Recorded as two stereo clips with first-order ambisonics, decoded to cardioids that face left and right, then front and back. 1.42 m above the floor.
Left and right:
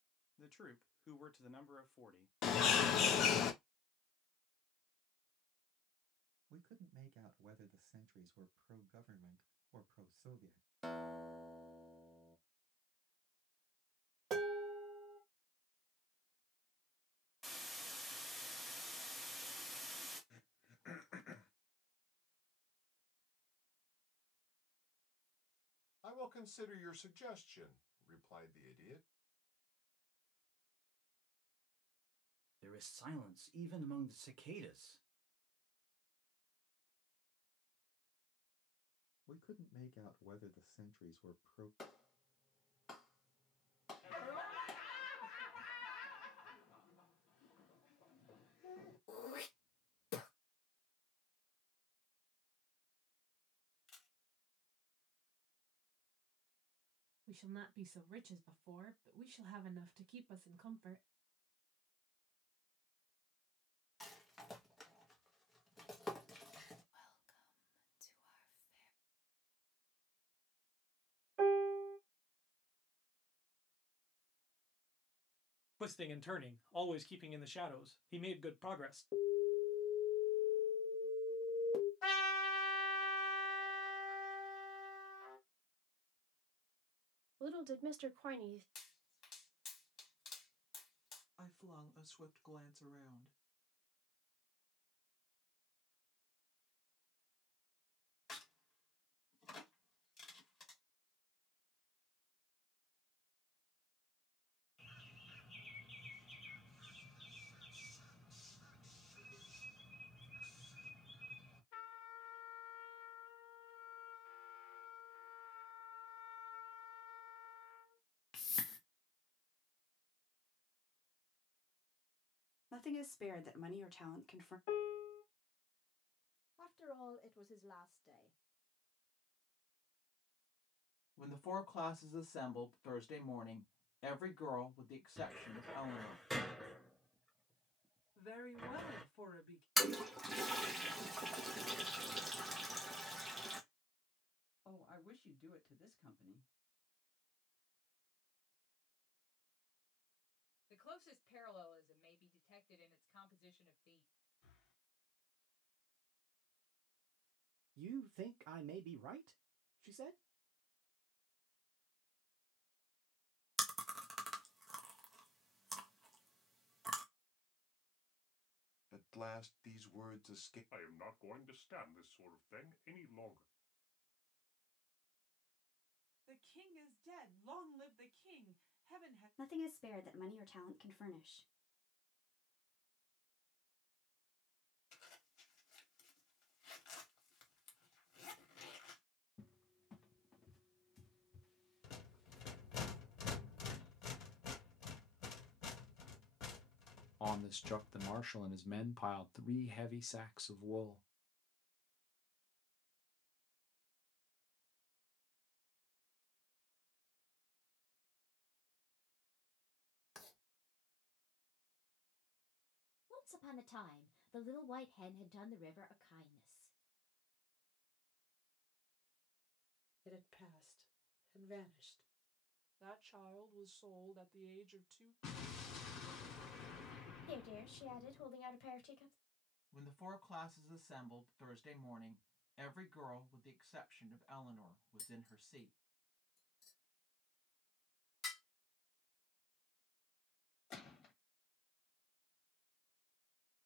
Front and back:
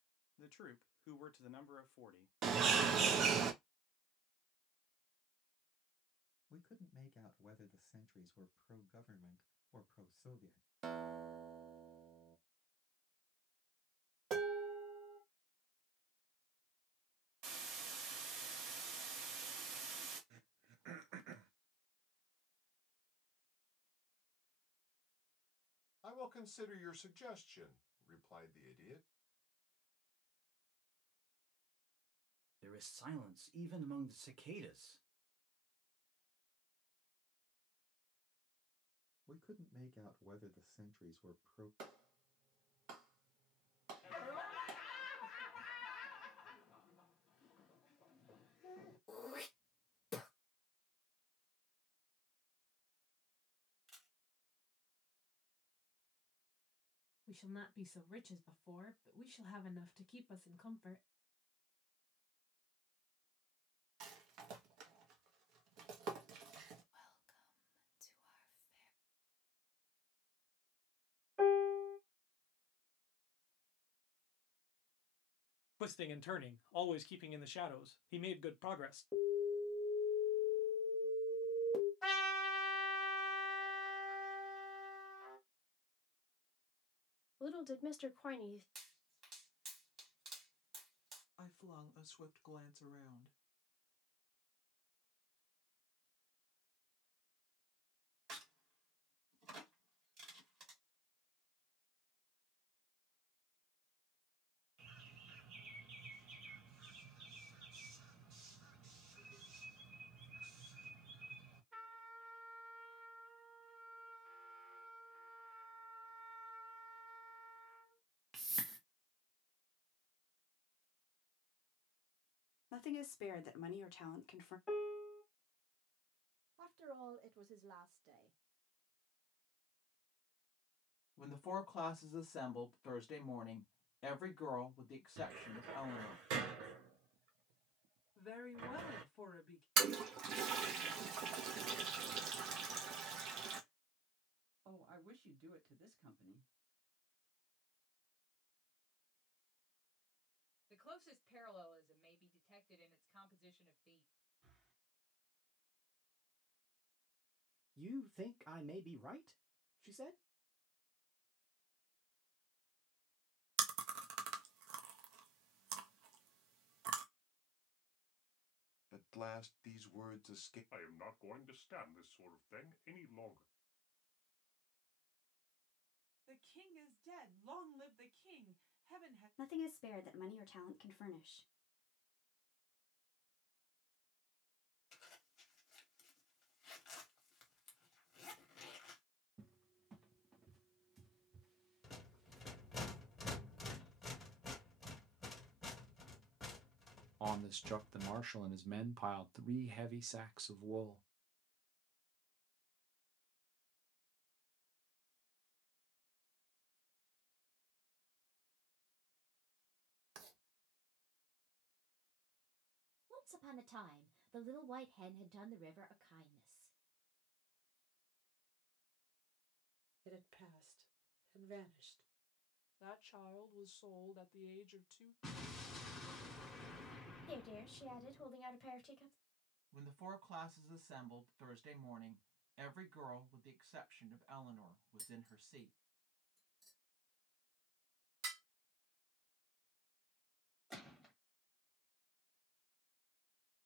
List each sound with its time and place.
0.4 s a man speaking: 25° left, 0.7 m
2.4 s a bird: 135° left, 0.5 m
6.5 s a man speaking: 65° right, 0.7 m
10.8 s a guitar: 175° right, 0.5 m
14.3 s dishes clattering: 140° right, 1.1 m
17.4 s a hiss: straight behind, 1.1 m
20.3 s throat clearing: 150° left, 0.7 m
26.0 s a man speaking: 70° left, 1.4 m
32.6 s a man speaking: 130° right, 1.1 m
39.3 s a man speaking: 95° left, 0.6 m
41.8 s a clap: 160° left, 1.5 m
44.0 s laughter: 55° left, 1.0 m
49.1 s throat clearing: 75° left, 0.8 m
53.9 s a camera shutter: 120° left, 1.3 m
57.3 s a woman speaking: 65° right, 0.8 m
64.0 s a rattle: 170° left, 0.8 m
66.9 s whispering: 55° left, 0.8 m
71.4 s a piano: 110° right, 1.2 m
75.8 s a man speaking: 10° left, 0.7 m
79.1 s an alarm: 80° left, 1.0 m
82.0 s a trumpet: 75° left, 1.7 m
87.4 s a woman speaking: 75° right, 0.7 m
88.8 s a pop: 135° left, 1.5 m
91.4 s a woman speaking: straight ahead, 1.0 m
98.3 s a crack: 145° left, 1.5 m
104.8 s a bird: 165° left, 1.3 m
111.7 s a trumpet: 105° left, 0.7 m
118.3 s a whoosh: 125° left, 0.8 m
122.7 s a woman speaking: 20° left, 1.0 m
124.7 s a piano: 85° left, 0.6 m
126.6 s a woman speaking: 160° left, 0.7 m
131.2 s a woman speaking: 55° left, 0.9 m
135.2 s a cupboard door: straight behind, 0.8 m
138.2 s a woman speaking: 60° left, 1.4 m
139.8 s a toilet flushing: 170° right, 0.6 m
144.7 s a man speaking: 150° left, 1.2 m
150.7 s a woman speaking: 100° left, 1.1 m
154.4 s breathing: 120° left, 0.8 m
157.8 s a man speaking: 100° right, 0.5 m
163.6 s chewing: 170° right, 0.6 m
168.9 s a man speaking: 30° left, 0.8 m
170.7 s a man speaking: 45° left, 0.9 m
176.3 s a woman speaking: 135° right, 1.1 m
179.4 s a woman speaking: 30° left, 0.8 m
184.9 s a zipper: 55° left, 1.3 m
189.4 s a cupboard door: 140° left, 0.6 m
191.8 s a rattle: 75° left, 1.6 m
197.2 s a man speaking: 145° left, 0.7 m
210.2 s writing: 160° left, 1.2 m
213.1 s a woman speaking: 135° left, 0.6 m
220.1 s a woman speaking: 160° left, 1.3 m
222.8 s a woman speaking: 20° right, 0.7 m
225.2 s an explosion: 65° left, 1.7 m
227.3 s a woman speaking: 70° left, 1.4 m
229.7 s a woman speaking: 165° left, 1.5 m
235.0 s tapping: 110° left, 1.5 m
238.2 s dishes clattering: 160° left, 1.3 m
240.7 s a gunshot: 105° left, 1.5 m